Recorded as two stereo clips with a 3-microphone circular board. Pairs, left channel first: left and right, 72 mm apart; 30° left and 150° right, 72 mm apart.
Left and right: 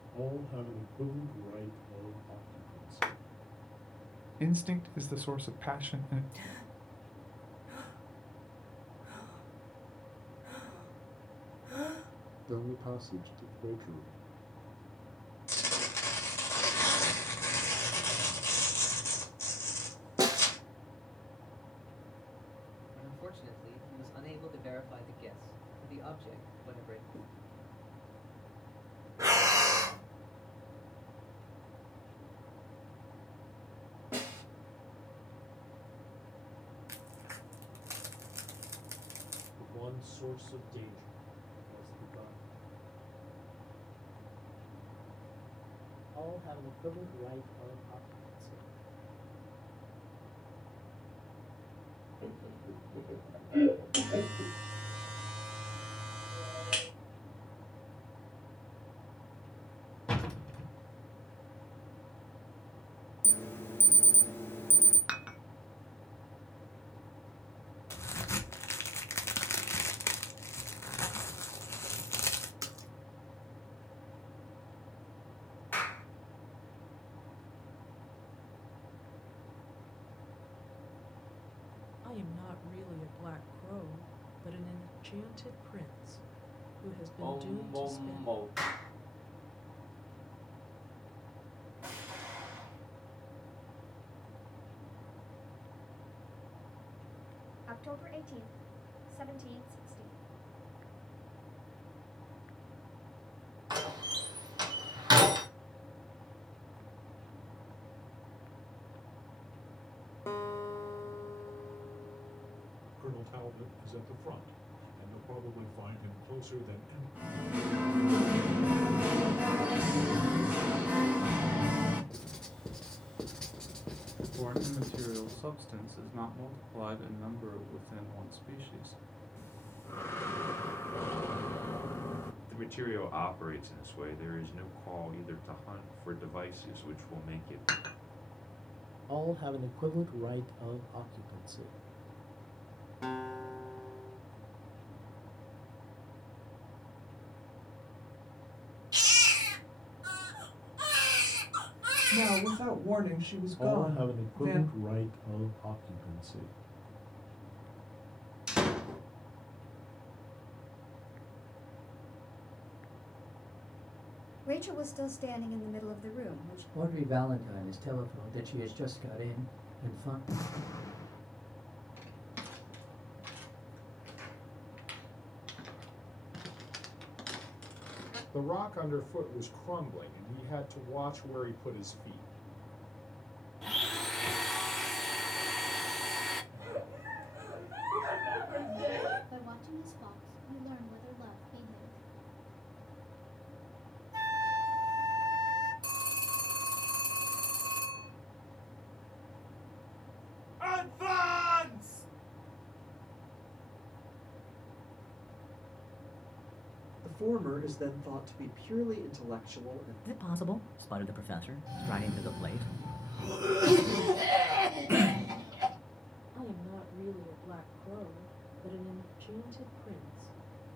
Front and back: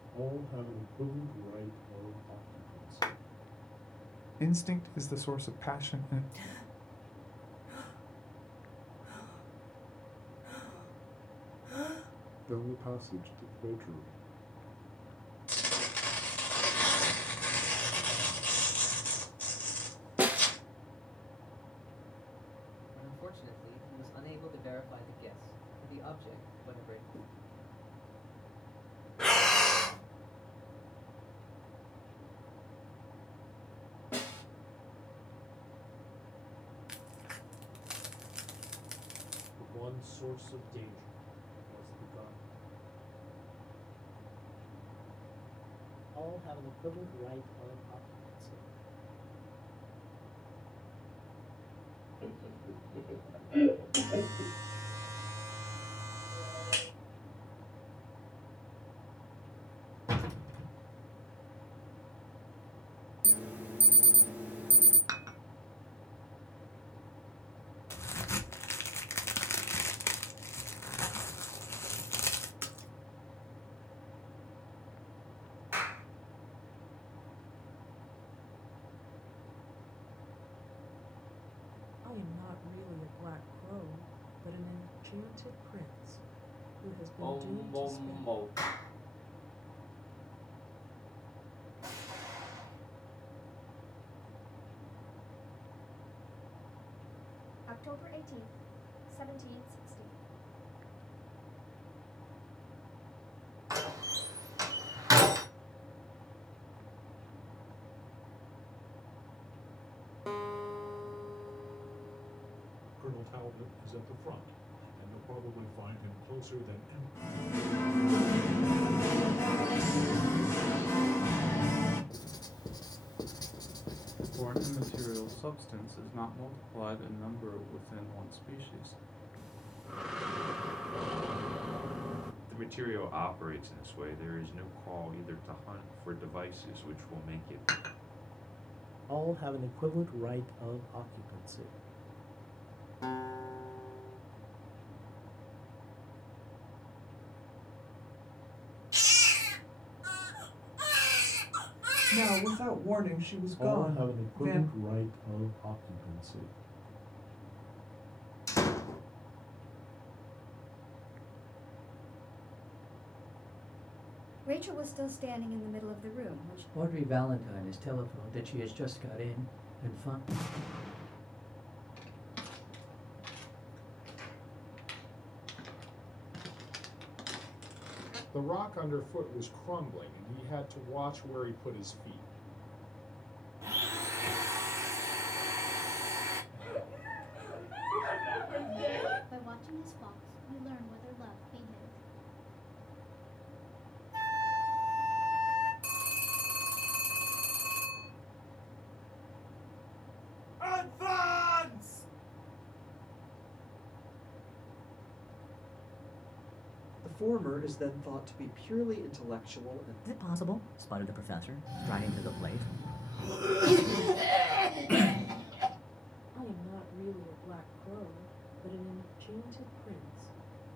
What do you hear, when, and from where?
0.1 s a man speaking: 150° right, 1.6 m
3.0 s a clap: 10° left, 0.9 m
4.4 s a man speaking: 20° right, 0.6 m
6.3 s a gasp: 25° right, 2 m
12.5 s a man speaking: 95° right, 0.6 m
15.5 s tearing paper: 80° left, 1.1 m
20.2 s a snare drum: 85° right, 0.7 m
22.9 s a man speaking: 5° right, 2.5 m
27.1 s a zipper: 30° right, 1.9 m
29.2 s breathing: 50° right, 1.0 m
34.1 s a snare drum: 30° right, 2.5 m
36.9 s a crack: 75° right, 0.8 m
39.6 s a man speaking: 95° right, 1.0 m
46.1 s a man speaking: 55° right, 2.5 m
52.2 s laughter: 55° right, 3 m
53.9 s a buzzer: 165° right, 1.4 m
60.1 s a door slam: 170° left, 1.4 m
63.2 s an alarm: 150° left, 0.7 m
65.1 s dishes clattering: 160° right, 0.6 m
67.9 s a crack: 60° left, 0.5 m
72.6 s a splash: 105° right, 0.7 m
75.7 s a clap: 155° left, 1.2 m
82.0 s a woman speaking: straight behind, 0.5 m
87.2 s singing: 40° right, 1.8 m
88.6 s a clap: straight ahead, 2.5 m
91.8 s an explosion: 150° right, 1.8 m
97.7 s a woman speaking: 15° right, 1.6 m
103.7 s a door slam: 110° right, 0.8 m
110.3 s a guitar: 125° left, 0.7 m
113.0 s a man speaking: 120° right, 1.6 m
117.2 s singing: 20° right, 1.4 m
122.1 s writing: 10° left, 0.7 m
124.4 s a man speaking: 30° right, 1.0 m
129.4 s breathing: 130° left, 0.8 m
132.4 s a man speaking: 150° left, 1.1 m
137.7 s dishes clattering: 75° left, 1.1 m
139.1 s a man speaking: 95° right, 0.6 m
143.0 s a guitar: 5° left, 0.7 m
148.9 s a baby crying: 110° right, 1.4 m
152.1 s a woman speaking: 100° right, 1.5 m
153.6 s a man speaking: 175° right, 0.8 m
158.5 s a door slam: 10° right, 0.6 m
164.5 s a woman speaking: 145° left, 0.9 m
166.7 s a man speaking: 70° right, 0.9 m
170.3 s an explosion: 120° left, 0.5 m
172.0 s footsteps: 35° right, 2.5 m; by 178.2 s 145° left, 1.4 m
178.3 s a man speaking: 50° left, 1.0 m
183.6 s a blender: 175° left, 0.7 m
186.5 s a giggle: 40° right, 0.9 m
189.3 s a woman speaking: 70° right, 1.7 m
194.1 s a flute: 120° right, 1.4 m
195.8 s a phone ringing: 85° right, 1.9 m
200.6 s a shout: 10° right, 2 m
207.0 s a man speaking: 60° right, 2 m
210.1 s a man speaking: 45° left, 0.5 m
211.7 s a cough: 120° right, 1.3 m
214.9 s throat clearing: 40° right, 1.4 m
216.3 s a woman speaking: 30° right, 2.5 m